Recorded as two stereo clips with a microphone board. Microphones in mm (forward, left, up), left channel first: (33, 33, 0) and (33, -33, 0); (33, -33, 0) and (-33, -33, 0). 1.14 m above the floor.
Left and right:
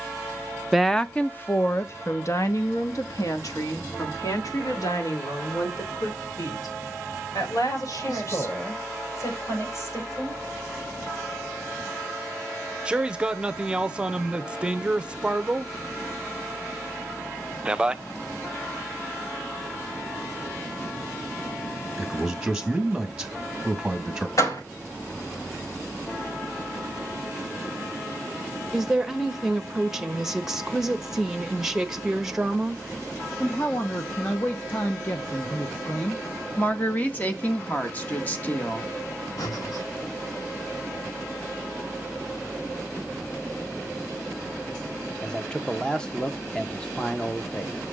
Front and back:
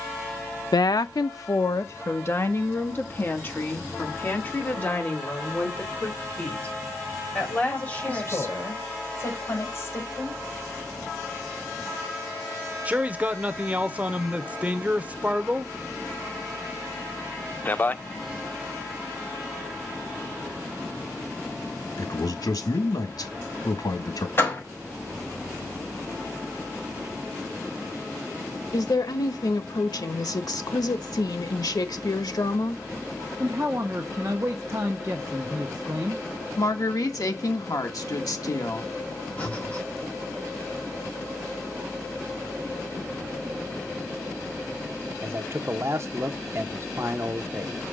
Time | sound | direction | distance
0.7 | a woman speaking | 5° right | 0.5 m
7.7 | a woman speaking | 45° left | 4.5 m
12.8 | a man speaking | 145° right | 0.7 m
17.6 | a man speaking | 25° right | 0.5 m
22.0 | a man speaking | 10° right | 1.8 m
24.4 | a door slam | 55° left | 5 m
28.7 | a woman speaking | 10° right | 1.2 m
33.4 | a man speaking | 135° left | 1.1 m
36.6 | a woman speaking | 25° left | 1.5 m
39.4 | breathing | 70° left | 4.5 m
45.2 | a man speaking | 160° left | 0.9 m